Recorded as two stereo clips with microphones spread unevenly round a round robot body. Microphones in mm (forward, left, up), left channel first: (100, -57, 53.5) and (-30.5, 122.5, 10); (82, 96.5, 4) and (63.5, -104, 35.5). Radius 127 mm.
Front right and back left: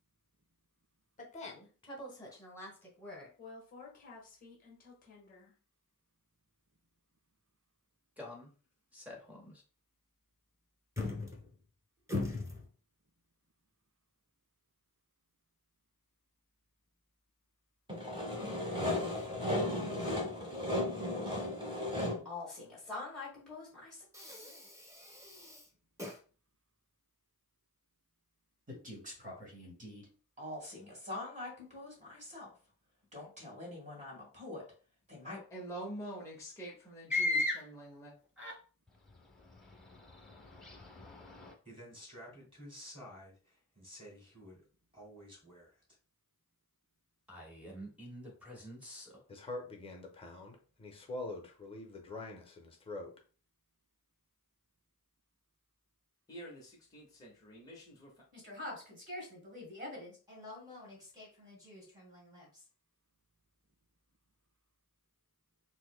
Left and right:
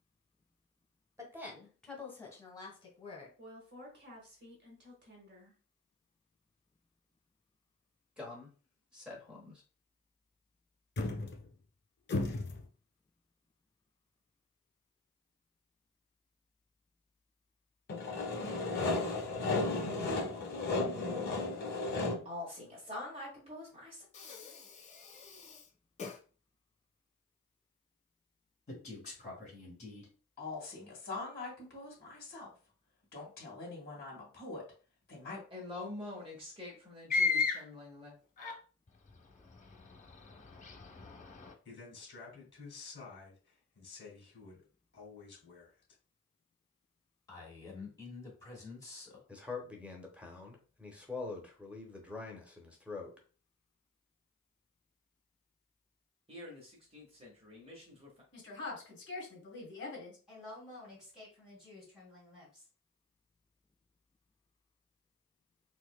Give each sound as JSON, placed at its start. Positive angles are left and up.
{"t": 1.2, "sound": "a woman speaking", "azimuth_deg": -20, "distance_m": 1.1}
{"t": 3.4, "sound": "a woman speaking", "azimuth_deg": -105, "distance_m": 1.2}
{"t": 8.2, "sound": "a man speaking", "azimuth_deg": 165, "distance_m": 1.0}
{"t": 11.0, "sound": "a thud", "azimuth_deg": 45, "distance_m": 0.9}
{"t": 17.9, "sound": "sawing", "azimuth_deg": 65, "distance_m": 1.3}
{"t": 22.2, "sound": "a woman speaking", "azimuth_deg": -155, "distance_m": 1.7}
{"t": 24.1, "sound": "breathing", "azimuth_deg": 70, "distance_m": 0.8}
{"t": 28.7, "sound": "a man speaking", "azimuth_deg": 115, "distance_m": 1.9}
{"t": 30.4, "sound": "a woman speaking", "azimuth_deg": 90, "distance_m": 2.0}
{"t": 35.5, "sound": "a woman speaking", "azimuth_deg": -140, "distance_m": 0.9}
{"t": 37.1, "sound": "a scream", "azimuth_deg": 45, "distance_m": 2.0}
{"t": 38.9, "sound": "a bird", "azimuth_deg": 40, "distance_m": 0.8}
{"t": 41.6, "sound": "a man speaking", "azimuth_deg": 70, "distance_m": 2.0}
{"t": 47.3, "sound": "a man speaking", "azimuth_deg": 85, "distance_m": 1.3}
{"t": 49.3, "sound": "a man speaking", "azimuth_deg": 0, "distance_m": 0.9}
{"t": 56.3, "sound": "a man speaking", "azimuth_deg": -130, "distance_m": 0.9}
{"t": 58.3, "sound": "a woman speaking", "azimuth_deg": 85, "distance_m": 2.5}
{"t": 60.3, "sound": "a woman speaking", "azimuth_deg": 165, "distance_m": 1.7}